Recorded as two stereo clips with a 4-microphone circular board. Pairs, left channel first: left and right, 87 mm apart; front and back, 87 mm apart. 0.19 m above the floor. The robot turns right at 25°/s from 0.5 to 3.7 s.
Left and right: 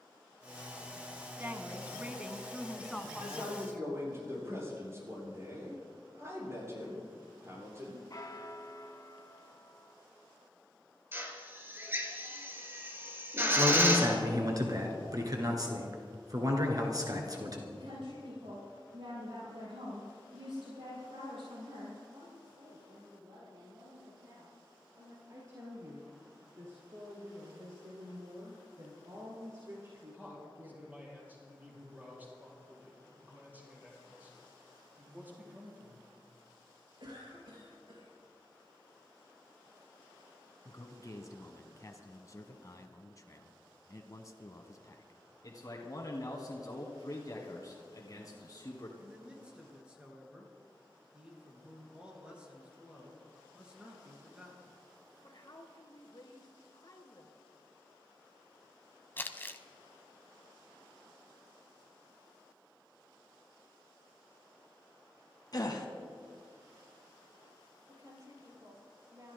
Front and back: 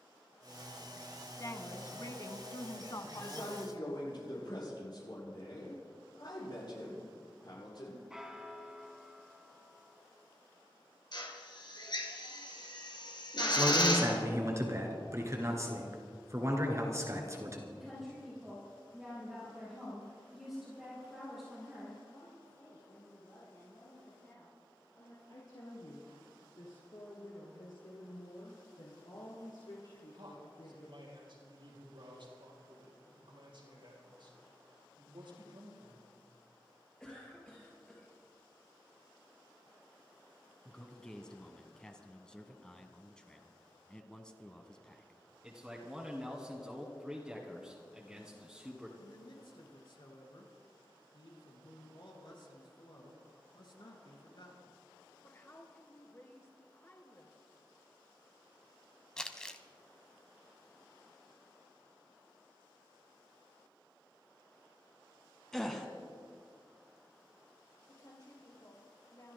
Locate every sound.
1.4 s a woman speaking: 35° right, 1.4 m; by 4.0 s 20° left, 1.4 m
3.1 s a man speaking: 45° right, 7 m; by 8.0 s 30° right, 7 m
8.1 s a bell: 100° left, 1.4 m
11.1 s a drill: 25° right, 2 m
13.5 s a man speaking: 130° right, 2.5 m
17.7 s a woman speaking: 90° right, 6 m
22.1 s a woman speaking: 55° right, 4.5 m
25.3 s a woman speaking: 35° right, 3 m
30.1 s a man speaking: 160° right, 5.5 m
37.0 s a cough: 80° right, 4 m
40.6 s a man speaking: 75° left, 1.3 m
45.4 s a man speaking: 100° left, 1.9 m
49.0 s a man speaking: 15° right, 3.5 m
55.2 s a woman speaking: 60° left, 2.5 m
59.2 s crumpling: 70° left, 0.8 m
65.5 s a gasp: 85° left, 1.5 m
67.9 s a woman speaking: 45° right, 4 m